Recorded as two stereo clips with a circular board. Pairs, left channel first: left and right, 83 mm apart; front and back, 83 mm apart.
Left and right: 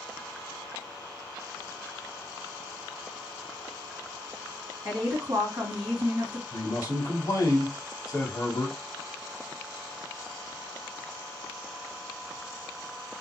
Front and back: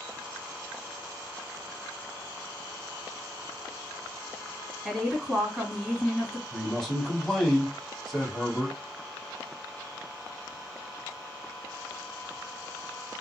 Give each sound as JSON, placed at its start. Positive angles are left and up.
{"t": 4.8, "sound": "a woman speaking", "azimuth_deg": -100, "distance_m": 2.0}
{"t": 6.5, "sound": "a man speaking", "azimuth_deg": 85, "distance_m": 1.4}